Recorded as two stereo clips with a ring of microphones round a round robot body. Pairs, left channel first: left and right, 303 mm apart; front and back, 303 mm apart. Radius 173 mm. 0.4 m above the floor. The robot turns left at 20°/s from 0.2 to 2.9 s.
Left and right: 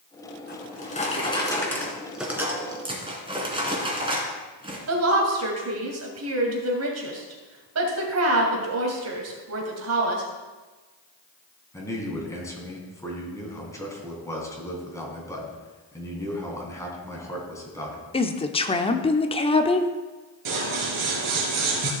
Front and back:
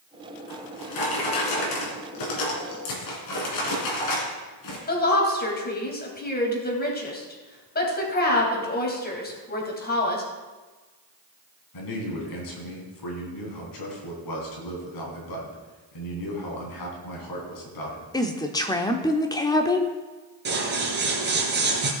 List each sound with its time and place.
0.5 s a drawer: 30° left, 3 m; by 4.8 s 15° right, 3 m
4.9 s a woman speaking: 55° right, 3 m
11.7 s a man speaking: 10° left, 3.5 m
18.1 s a woman speaking: 55° left, 0.8 m
20.4 s scissors: 125° right, 3 m